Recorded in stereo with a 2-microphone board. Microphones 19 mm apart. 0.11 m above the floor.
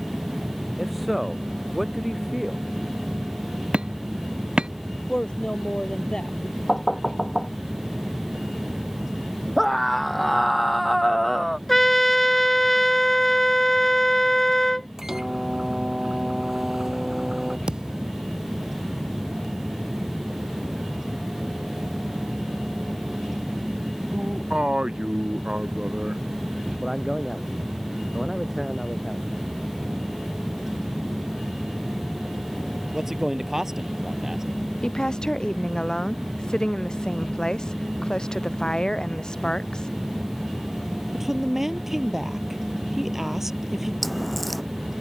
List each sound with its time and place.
0.8 s a man speaking: centre (ahead or behind)
3.7 s hammering: 70° right (ahead or behind)
5.1 s a woman speaking: 50° left (ahead or behind)
6.7 s knocking: 20° left (ahead or behind)
9.6 s a scream: 5° left (ahead or behind)
11.7 s a trumpet: 15° left (ahead or behind)
15.0 s a microwave: 20° right (ahead or behind)
17.7 s a thud: 45° right (ahead or behind)
24.1 s a man speaking: 60° right (ahead or behind)
26.8 s a man speaking: 5° right (ahead or behind)
32.9 s a man speaking: 25° right (ahead or behind)
34.8 s a woman speaking: 40° left (ahead or behind)
41.1 s a woman speaking: 15° right (ahead or behind)
44.0 s a crack: 5° left (ahead or behind)